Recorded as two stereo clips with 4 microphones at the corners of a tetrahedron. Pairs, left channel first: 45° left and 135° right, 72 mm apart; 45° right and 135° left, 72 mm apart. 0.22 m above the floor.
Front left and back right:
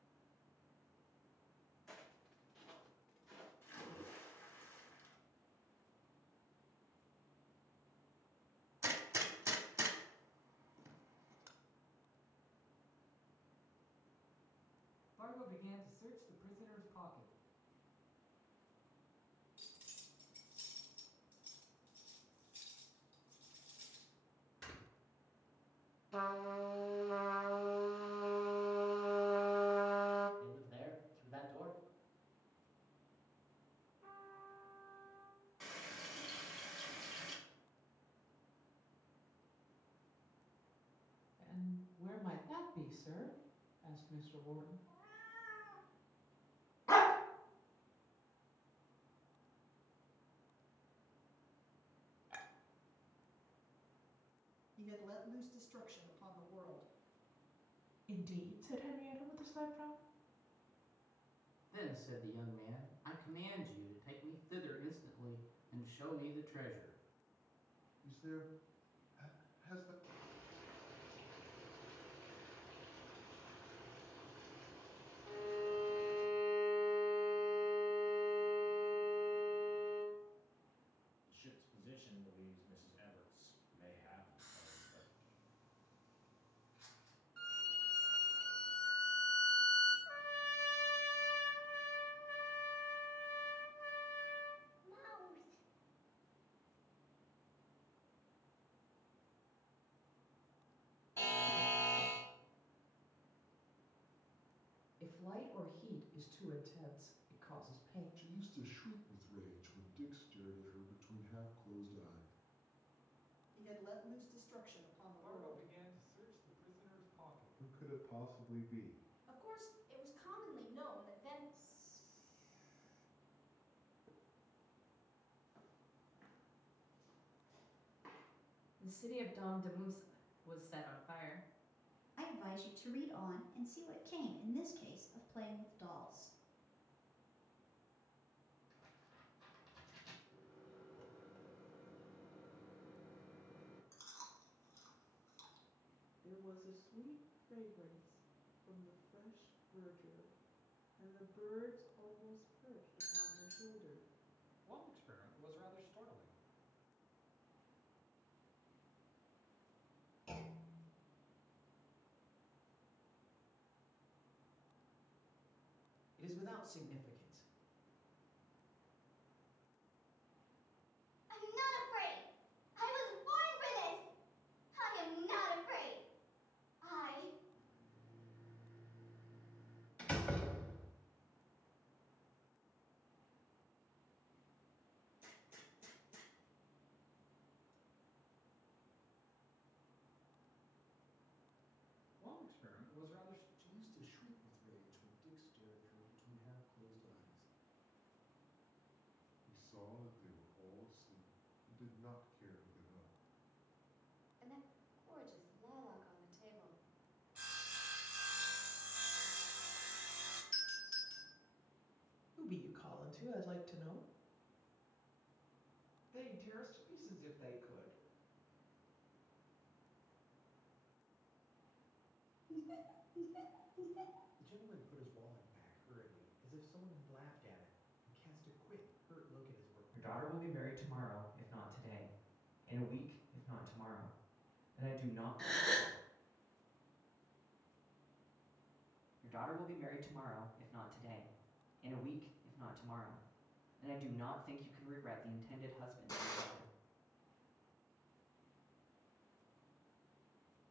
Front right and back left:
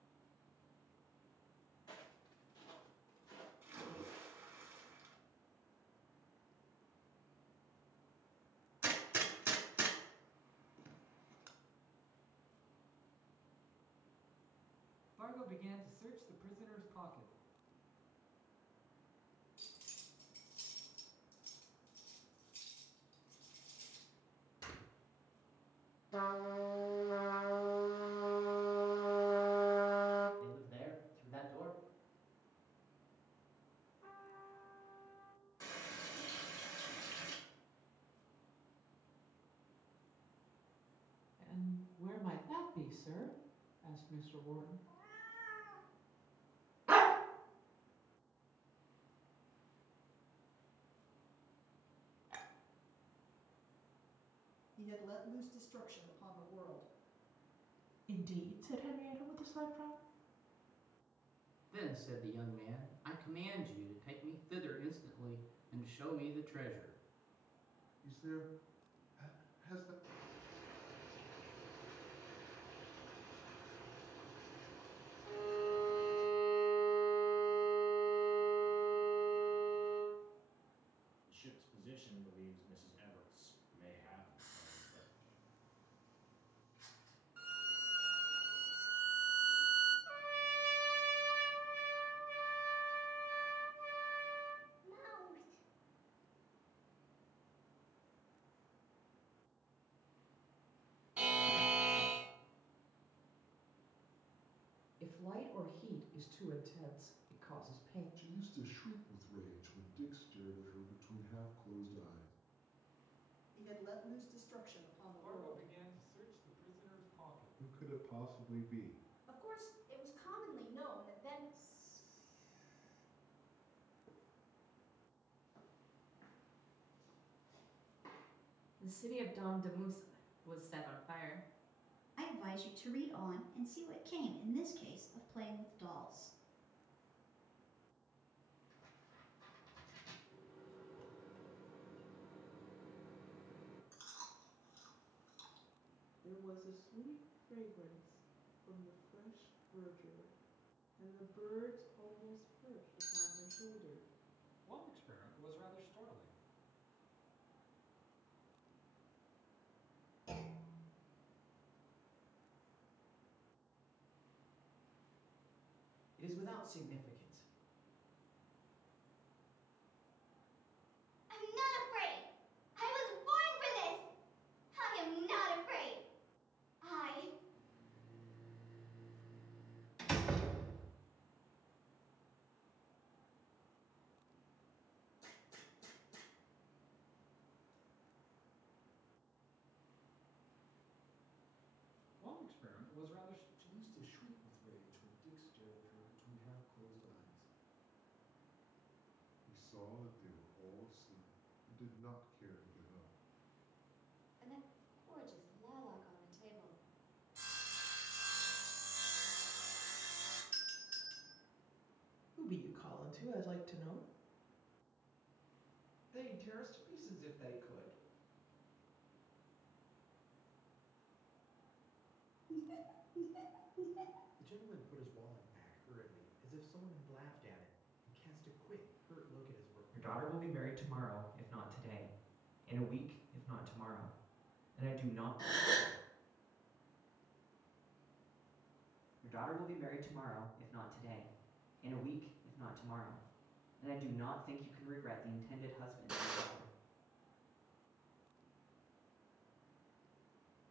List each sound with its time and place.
1.9 s footsteps: 40° right, 0.6 m; by 4.6 s 45° right, 3 m
3.6 s a splash: 90° left, 0.7 m
8.8 s a gunshot: 175° right, 0.6 m
15.2 s a man speaking: 55° left, 2 m
19.6 s keys jangling: 80° right, 1.2 m
24.6 s snoring: 40° right, 2 m
26.1 s a trumpet: 45° right, 0.5 m
30.4 s a man speaking: 60° right, 1.6 m
34.0 s a trumpet: 65° right, 1.8 m
35.6 s a running tap: 45° right, 1.2 m
41.4 s a woman speaking: 10° right, 1.0 m
44.9 s a cat meowing: 30° right, 1.6 m
46.9 s a dog barking: 75° left, 0.8 m
52.3 s a clink: 175° left, 0.6 m
54.8 s a woman speaking: 65° right, 2.0 m
58.1 s a woman speaking: 165° left, 1.2 m
61.7 s a man speaking: 65° left, 1.5 m
68.0 s a man speaking: 5° left, 1.4 m
70.0 s boiling: 20° right, 2 m
75.2 s a violin: 75° right, 1.0 m
81.3 s a man speaking: 75° left, 1.7 m
84.4 s a hiss: 65° right, 2.5 m
87.4 s a violin: 105° left, 0.7 m
90.1 s a trumpet: 10° left, 0.7 m
94.8 s a child speaking: 25° right, 1.3 m
101.2 s a buzzer: 70° left, 0.8 m
105.0 s a woman speaking: 5° right, 1.2 m
108.2 s a man speaking: 55° right, 2 m
113.5 s a woman speaking: 15° right, 1.9 m
115.2 s a man speaking: 155° right, 1.1 m
117.6 s a man speaking: 60° left, 1.3 m
119.3 s a woman speaking: 45° right, 2 m
121.5 s whispering: 15° right, 1.0 m
124.1 s footsteps: 95° right, 0.7 m; by 128.3 s 50° right, 4.5 m
128.8 s a woman speaking: 10° left, 1.0 m
132.2 s a woman speaking: 15° left, 1.2 m
138.7 s tearing paper: 45° right, 2 m
140.2 s a microwave: 5° left, 1.0 m
143.9 s chewing: 5° left, 1.0 m
146.2 s a woman speaking: 5° right, 1.4 m
153.0 s a bell: 10° right, 1.5 m
154.7 s a man speaking: 100° right, 1.1 m
160.3 s a clunk: 35° right, 0.9 m
166.2 s a man speaking: 45° right, 1.3 m
171.3 s a shout: 55° left, 1.9 m
177.5 s a microwave: 20° left, 0.9 m
180.0 s a door slam: 25° left, 0.7 m
185.2 s a gunshot: 70° right, 2.0 m
192.2 s a man speaking: 45° left, 1.3 m
193.6 s a man speaking: 45° right, 2.0 m
199.5 s a man speaking: 10° right, 1.5 m
204.4 s a woman speaking: 165° right, 1.0 m
207.3 s sawing: 165° left, 0.9 m
210.5 s a doorbell: 15° right, 1.7 m
212.4 s a woman speaking: 30° right, 1.1 m
216.1 s a woman speaking: 10° right, 2.5 m
222.5 s laughter: 10° right, 1.0 m
224.4 s a man speaking: 20° left, 1.0 m
229.9 s a man speaking: 35° left, 1.9 m
235.4 s a gasp: 35° right, 0.9 m
239.2 s a man speaking: 55° right, 2.5 m
246.1 s a gunshot: 60° left, 0.8 m